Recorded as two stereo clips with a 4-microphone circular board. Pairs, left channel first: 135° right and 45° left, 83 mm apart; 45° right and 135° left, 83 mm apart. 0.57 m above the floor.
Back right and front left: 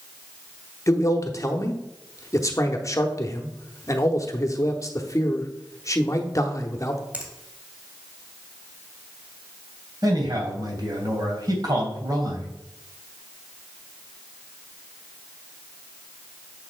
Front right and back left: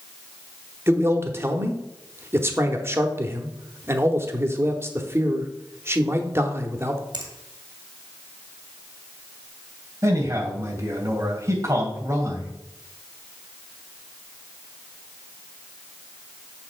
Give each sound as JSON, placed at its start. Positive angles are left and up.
{"t": 0.9, "sound": "a man speaking", "azimuth_deg": -175, "distance_m": 1.0}
{"t": 7.1, "sound": "a finger snap", "azimuth_deg": 120, "distance_m": 2.0}
{"t": 10.0, "sound": "a man speaking", "azimuth_deg": 80, "distance_m": 2.5}